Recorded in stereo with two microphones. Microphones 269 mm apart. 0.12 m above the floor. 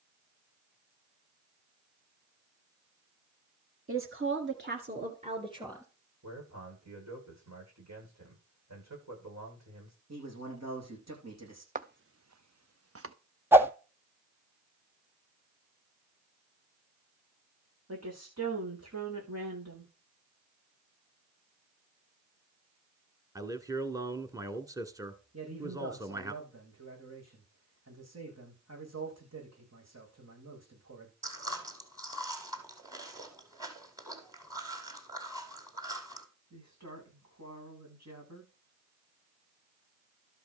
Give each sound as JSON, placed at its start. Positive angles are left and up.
{"t": 3.9, "sound": "a woman speaking", "side_deg": -55, "distance_m": 2.0}
{"t": 6.2, "sound": "a man speaking", "side_deg": -80, "distance_m": 10.0}
{"t": 10.1, "sound": "a man speaking", "side_deg": -75, "distance_m": 6.5}
{"t": 11.8, "sound": "footsteps", "side_deg": -30, "distance_m": 0.7}
{"t": 13.5, "sound": "a whoosh", "side_deg": -10, "distance_m": 0.7}
{"t": 17.9, "sound": "a woman speaking", "side_deg": -65, "distance_m": 9.5}
{"t": 23.4, "sound": "a man speaking", "side_deg": -15, "distance_m": 1.1}
{"t": 25.3, "sound": "a man speaking", "side_deg": -75, "distance_m": 7.0}
{"t": 31.2, "sound": "chewing", "side_deg": -15, "distance_m": 2.0}
{"t": 36.5, "sound": "a woman speaking", "side_deg": -80, "distance_m": 9.0}